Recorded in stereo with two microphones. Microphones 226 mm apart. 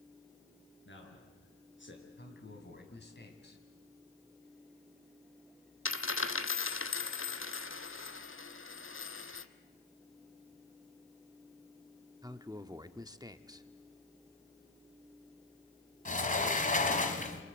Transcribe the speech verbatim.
Now, set how to avoid mistakes. How to avoid mistakes.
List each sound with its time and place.
0.8 s a man speaking: 55° left (ahead or behind), 7 m
2.2 s a man speaking: 50° left (ahead or behind), 4.5 m
5.8 s a dropped coin: 65° left (ahead or behind), 1.1 m
12.2 s a man speaking: 15° right (ahead or behind), 1.1 m
16.1 s a sliding door: 35° left (ahead or behind), 2 m